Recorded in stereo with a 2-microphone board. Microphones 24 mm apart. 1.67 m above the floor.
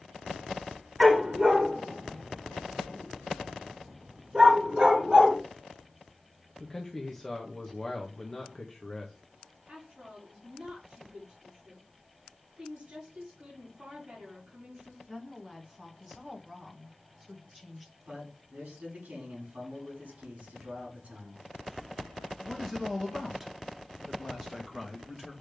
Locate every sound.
1.0 s a dog barking: 10° right (ahead or behind), 1.2 m; by 5.3 s 40° right (ahead or behind), 3.5 m
6.6 s a man speaking: 10° left (ahead or behind), 1.3 m
9.7 s a woman speaking: 50° right (ahead or behind), 5 m
15.1 s a woman speaking: centre (ahead or behind), 2.0 m
18.1 s a man speaking: 70° right (ahead or behind), 4.5 m
22.4 s a man speaking: 5° right (ahead or behind), 2.5 m